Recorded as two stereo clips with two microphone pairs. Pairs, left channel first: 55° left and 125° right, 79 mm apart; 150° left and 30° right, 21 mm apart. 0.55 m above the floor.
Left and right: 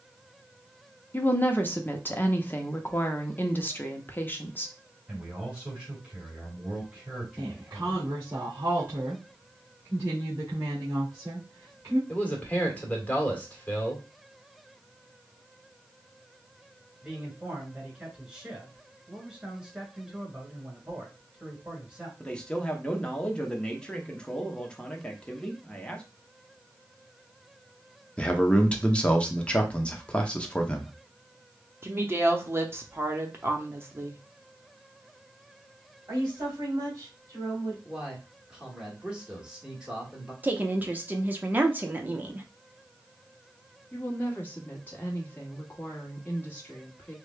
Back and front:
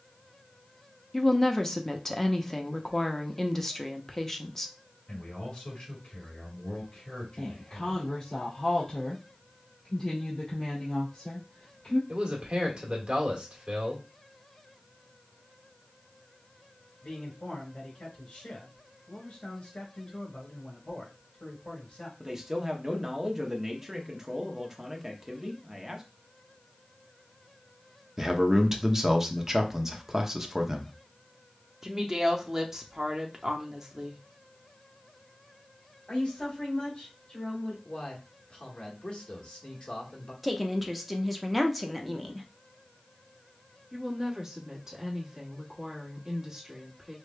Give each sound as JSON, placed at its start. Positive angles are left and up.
{"t": 1.1, "sound": "a woman speaking", "azimuth_deg": 100, "distance_m": 0.7}
{"t": 5.1, "sound": "a man speaking", "azimuth_deg": 170, "distance_m": 3.0}
{"t": 7.4, "sound": "a woman speaking", "azimuth_deg": -170, "distance_m": 2.0}
{"t": 12.1, "sound": "a man speaking", "azimuth_deg": -5, "distance_m": 1.5}
{"t": 17.0, "sound": "a man speaking", "azimuth_deg": 165, "distance_m": 2.5}
{"t": 22.2, "sound": "a man speaking", "azimuth_deg": 0, "distance_m": 0.8}
{"t": 28.2, "sound": "a man speaking", "azimuth_deg": 5, "distance_m": 0.7}
{"t": 31.8, "sound": "a woman speaking", "azimuth_deg": -90, "distance_m": 0.8}
{"t": 36.1, "sound": "a woman speaking", "azimuth_deg": -170, "distance_m": 2.5}
{"t": 37.9, "sound": "a man speaking", "azimuth_deg": 165, "distance_m": 1.4}
{"t": 40.4, "sound": "a woman speaking", "azimuth_deg": -125, "distance_m": 0.7}
{"t": 43.9, "sound": "a woman speaking", "azimuth_deg": 10, "distance_m": 1.4}